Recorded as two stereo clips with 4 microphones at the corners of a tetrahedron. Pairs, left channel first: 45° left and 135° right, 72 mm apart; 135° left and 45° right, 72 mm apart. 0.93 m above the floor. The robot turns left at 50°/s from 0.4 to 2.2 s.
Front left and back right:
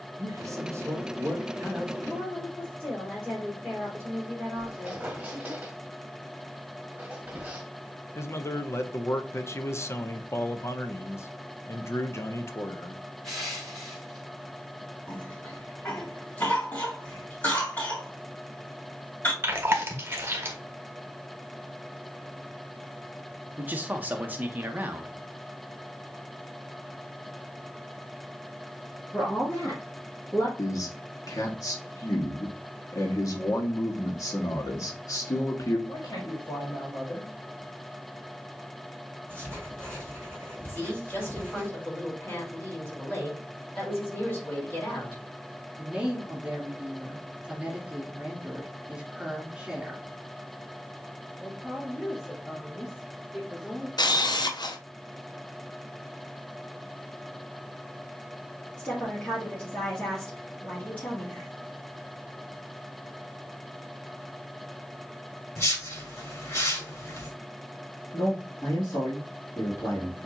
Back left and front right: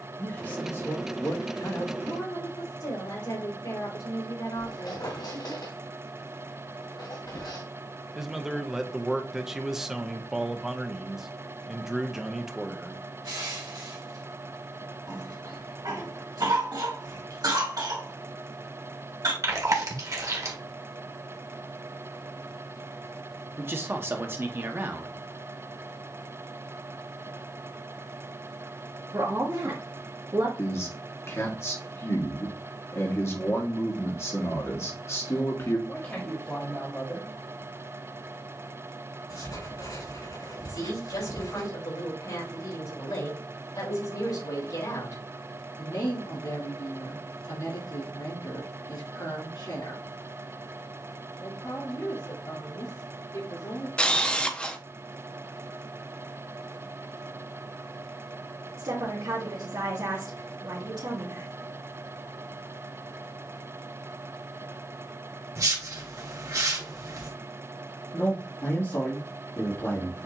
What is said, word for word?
You have some sort of work cut out for you. Well, I'm looking for still. That's every fair opportunity that offers. His mother let the work that she was sewing fall upon her knees and drew Johnny toward her. We just saw someone sneaking around. For all that, luck is Cat's Fugue and his one-movement sonatas still appear. Why can't you fly now, Mother? See, just in front of the little path leading to the lake, that was his nearest way to get out. The name of their redeemer, phonetically rendered, is Kern Sher. Well, Paul knew, said Armies. It was only... Stepan Arkadyevich's eyes asked, why do you tell me that? No, I am sorry, he replied.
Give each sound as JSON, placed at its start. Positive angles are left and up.
{"t": 0.2, "sound": "a man speaking", "azimuth_deg": -160, "distance_m": 1.4}
{"t": 2.0, "sound": "a woman speaking", "azimuth_deg": 130, "distance_m": 3.5}
{"t": 4.5, "sound": "a squeak", "azimuth_deg": 150, "distance_m": 1.7}
{"t": 8.2, "sound": "a man speaking", "azimuth_deg": 35, "distance_m": 0.6}
{"t": 13.2, "sound": "crushing", "azimuth_deg": -40, "distance_m": 2.0}
{"t": 15.1, "sound": "a cough", "azimuth_deg": -15, "distance_m": 2.5}
{"t": 19.4, "sound": "chewing", "azimuth_deg": -80, "distance_m": 1.2}
{"t": 23.6, "sound": "a man speaking", "azimuth_deg": -80, "distance_m": 0.8}
{"t": 29.1, "sound": "a woman speaking", "azimuth_deg": -15, "distance_m": 1.7}
{"t": 30.6, "sound": "a man speaking", "azimuth_deg": 85, "distance_m": 1.4}
{"t": 35.9, "sound": "a man speaking", "azimuth_deg": 70, "distance_m": 1.6}
{"t": 39.3, "sound": "writing", "azimuth_deg": 115, "distance_m": 4.0}
{"t": 40.7, "sound": "a woman speaking", "azimuth_deg": 105, "distance_m": 3.5}
{"t": 45.8, "sound": "a woman speaking", "azimuth_deg": 145, "distance_m": 2.5}
{"t": 51.4, "sound": "a woman speaking", "azimuth_deg": 140, "distance_m": 3.0}
{"t": 54.0, "sound": "a camera shutter", "azimuth_deg": 60, "distance_m": 0.6}
{"t": 58.8, "sound": "a woman speaking", "azimuth_deg": -20, "distance_m": 1.6}
{"t": 65.6, "sound": "a whoosh", "azimuth_deg": -5, "distance_m": 1.7}
{"t": 68.1, "sound": "a man speaking", "azimuth_deg": 100, "distance_m": 2.0}